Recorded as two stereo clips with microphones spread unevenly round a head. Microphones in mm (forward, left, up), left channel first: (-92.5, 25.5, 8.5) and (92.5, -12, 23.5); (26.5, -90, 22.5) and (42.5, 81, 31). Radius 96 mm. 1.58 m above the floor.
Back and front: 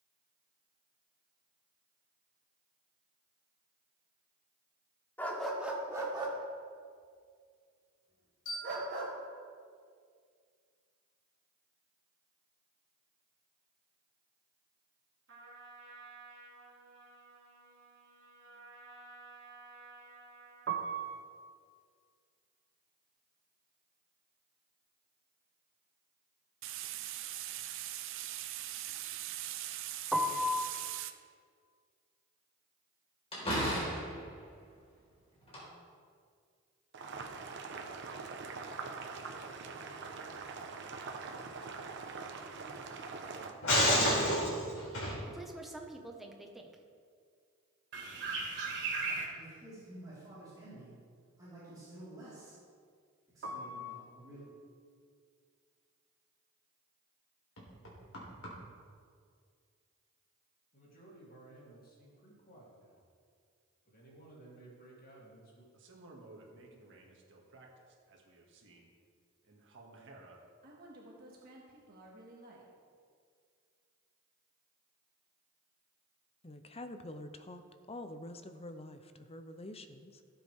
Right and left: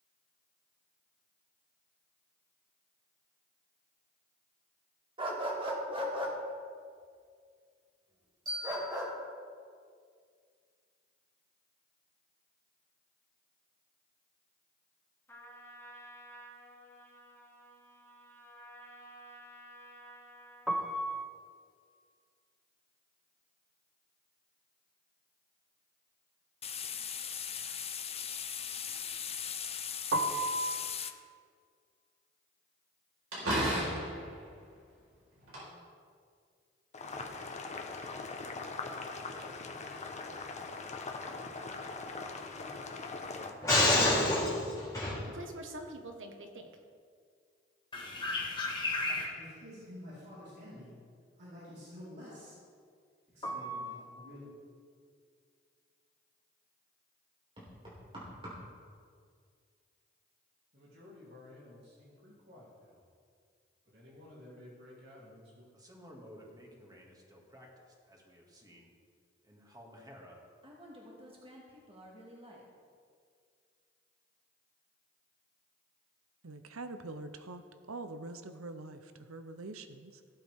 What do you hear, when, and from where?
5.2 s a dog barking: 90° left, 1.2 m; by 9.1 s 20° left, 3 m
8.4 s a bell: 155° left, 5 m
15.3 s a trumpet: 20° right, 2.5 m
20.7 s a piano: straight ahead, 0.9 m
26.6 s frying: 40° right, 0.6 m
30.1 s a piano: 75° left, 0.8 m
33.3 s a door slam: 105° left, 4 m
36.9 s boiling: 45° right, 1.0 m
43.6 s breaking glass: 170° right, 4 m
45.3 s a woman speaking: 80° left, 1.3 m
47.9 s a bird: 35° right, 2.5 m
49.4 s a man speaking: 60° left, 4 m
53.4 s a piano: 30° right, 1.8 m
57.6 s knocking: 150° left, 3.5 m
60.7 s a man speaking: 125° left, 3 m
65.7 s a man speaking: 15° left, 2 m
70.6 s a woman speaking: 30° left, 1.7 m
76.4 s a woman speaking: 105° left, 0.5 m